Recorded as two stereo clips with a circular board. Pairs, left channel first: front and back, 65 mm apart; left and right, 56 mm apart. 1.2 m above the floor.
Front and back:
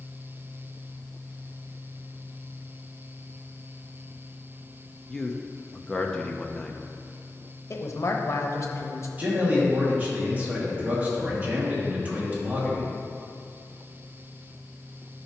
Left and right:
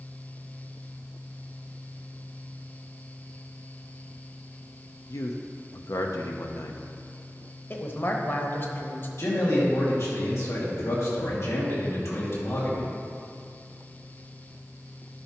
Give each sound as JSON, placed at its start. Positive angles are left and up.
{"t": 5.1, "sound": "a man speaking", "azimuth_deg": 80, "distance_m": 0.5}
{"t": 7.7, "sound": "a woman speaking", "azimuth_deg": 40, "distance_m": 0.9}
{"t": 9.2, "sound": "a man speaking", "azimuth_deg": 120, "distance_m": 2.0}